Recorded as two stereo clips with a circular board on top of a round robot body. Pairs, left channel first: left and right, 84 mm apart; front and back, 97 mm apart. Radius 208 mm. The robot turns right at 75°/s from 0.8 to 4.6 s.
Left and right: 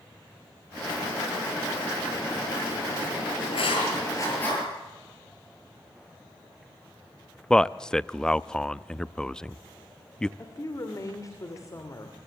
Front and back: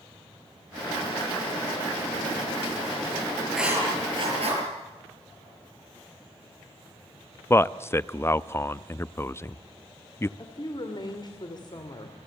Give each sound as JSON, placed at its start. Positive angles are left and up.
{"t": 3.5, "sound": "writing", "azimuth_deg": 85, "distance_m": 8.5}
{"t": 7.5, "sound": "a man speaking", "azimuth_deg": 20, "distance_m": 0.9}
{"t": 10.4, "sound": "a woman speaking", "azimuth_deg": 40, "distance_m": 2.5}